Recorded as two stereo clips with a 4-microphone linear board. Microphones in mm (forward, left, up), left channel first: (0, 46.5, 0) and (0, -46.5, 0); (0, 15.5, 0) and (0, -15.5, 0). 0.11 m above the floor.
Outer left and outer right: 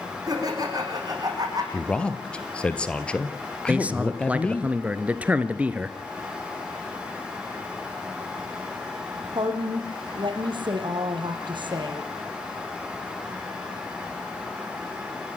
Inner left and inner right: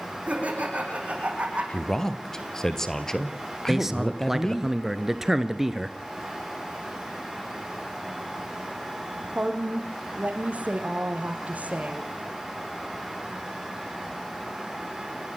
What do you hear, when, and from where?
0.3 s laughter: 40° right (ahead or behind), 6.5 m
1.7 s a man speaking: 10° left (ahead or behind), 1.8 m
3.7 s a man speaking: 15° right (ahead or behind), 1.3 m
9.3 s a woman speaking: 55° right (ahead or behind), 3.5 m